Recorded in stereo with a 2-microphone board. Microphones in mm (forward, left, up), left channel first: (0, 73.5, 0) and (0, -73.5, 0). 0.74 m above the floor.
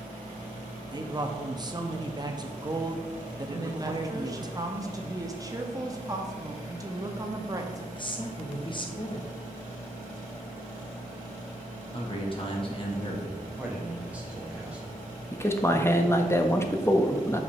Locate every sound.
0.9 s a man speaking: 30° right (ahead or behind), 0.7 m
3.5 s a woman speaking: 25° right (ahead or behind), 0.8 m
8.0 s a woman speaking: 35° left (ahead or behind), 0.6 m
11.9 s a man speaking: 40° left (ahead or behind), 1.0 m
13.6 s a man speaking: 10° right (ahead or behind), 1.0 m
15.3 s a man speaking: 15° left (ahead or behind), 0.5 m